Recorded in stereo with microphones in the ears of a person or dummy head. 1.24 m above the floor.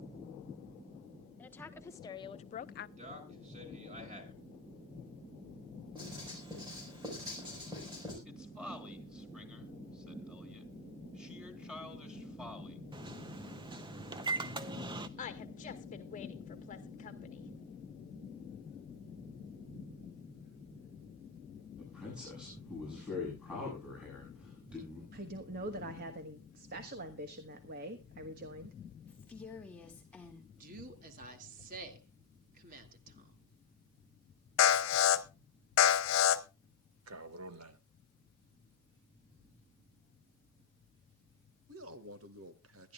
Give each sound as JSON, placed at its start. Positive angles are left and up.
{"t": 1.4, "sound": "a woman speaking", "side_deg": 10, "distance_m": 1.2}
{"t": 3.0, "sound": "a man speaking", "side_deg": -35, "distance_m": 6.5}
{"t": 6.0, "sound": "writing", "side_deg": -25, "distance_m": 4.5}
{"t": 8.2, "sound": "a man speaking", "side_deg": 0, "distance_m": 3.5}
{"t": 12.9, "sound": "a microwave", "side_deg": -25, "distance_m": 0.5}
{"t": 15.2, "sound": "a woman speaking", "side_deg": 35, "distance_m": 1.8}
{"t": 21.8, "sound": "a man speaking", "side_deg": -5, "distance_m": 8.0}
{"t": 25.1, "sound": "a woman speaking", "side_deg": -50, "distance_m": 1.1}
{"t": 29.1, "sound": "a woman speaking", "side_deg": 5, "distance_m": 2.0}
{"t": 30.6, "sound": "a woman speaking", "side_deg": -45, "distance_m": 2.0}
{"t": 34.6, "sound": "an alarm", "side_deg": 70, "distance_m": 1.3}
{"t": 37.1, "sound": "a man speaking", "side_deg": -80, "distance_m": 1.2}
{"t": 41.7, "sound": "a man speaking", "side_deg": -65, "distance_m": 1.5}